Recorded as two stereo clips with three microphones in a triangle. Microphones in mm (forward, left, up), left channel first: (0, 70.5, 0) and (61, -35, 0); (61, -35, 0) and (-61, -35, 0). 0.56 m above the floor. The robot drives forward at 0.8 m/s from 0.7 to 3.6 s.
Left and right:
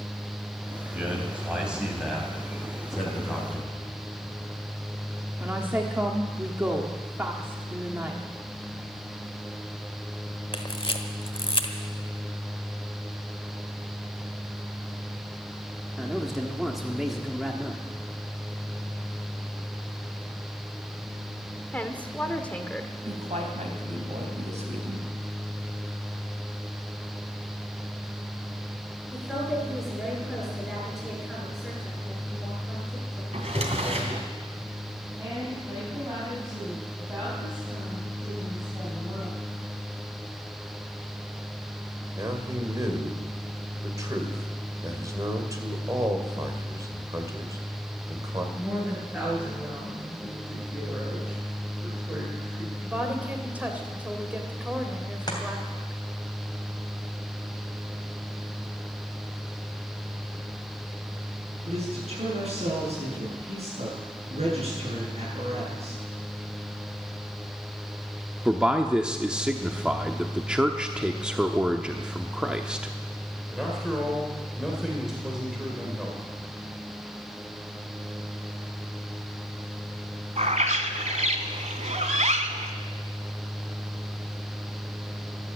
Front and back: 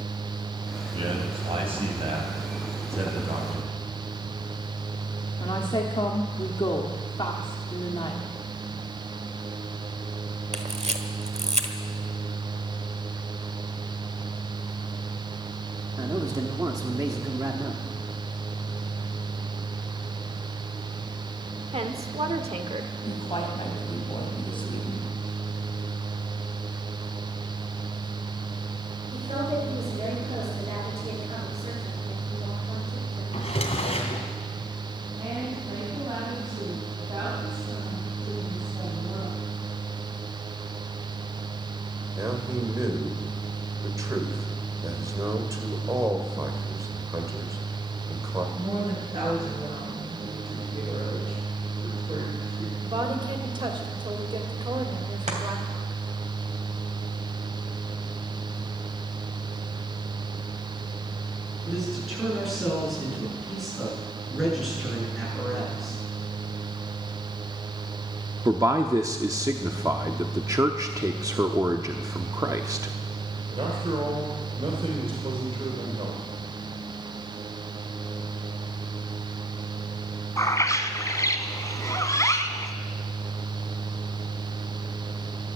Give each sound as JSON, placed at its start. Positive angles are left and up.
{"t": 0.9, "sound": "a man speaking", "azimuth_deg": -135, "distance_m": 4.0}
{"t": 5.4, "sound": "a woman speaking", "azimuth_deg": 5, "distance_m": 1.5}
{"t": 10.5, "sound": "a camera shutter", "azimuth_deg": 160, "distance_m": 1.2}
{"t": 16.0, "sound": "a man speaking", "azimuth_deg": -145, "distance_m": 1.4}
{"t": 21.7, "sound": "a woman speaking", "azimuth_deg": -165, "distance_m": 1.4}
{"t": 23.1, "sound": "a woman speaking", "azimuth_deg": -45, "distance_m": 3.5}
{"t": 29.1, "sound": "a woman speaking", "azimuth_deg": -145, "distance_m": 9.0}
{"t": 33.3, "sound": "a drawer", "azimuth_deg": -30, "distance_m": 2.5}
{"t": 35.2, "sound": "a woman speaking", "azimuth_deg": -130, "distance_m": 5.0}
{"t": 42.1, "sound": "a man speaking", "azimuth_deg": -120, "distance_m": 2.0}
{"t": 48.5, "sound": "a woman speaking", "azimuth_deg": -135, "distance_m": 9.5}
{"t": 52.8, "sound": "a woman speaking", "azimuth_deg": -135, "distance_m": 2.5}
{"t": 55.3, "sound": "chopping", "azimuth_deg": 170, "distance_m": 3.0}
{"t": 61.7, "sound": "a man speaking", "azimuth_deg": -90, "distance_m": 8.5}
{"t": 68.5, "sound": "a man speaking", "azimuth_deg": -140, "distance_m": 0.8}
{"t": 73.5, "sound": "a man speaking", "azimuth_deg": -145, "distance_m": 2.5}
{"t": 80.4, "sound": "a bird", "azimuth_deg": -65, "distance_m": 1.0}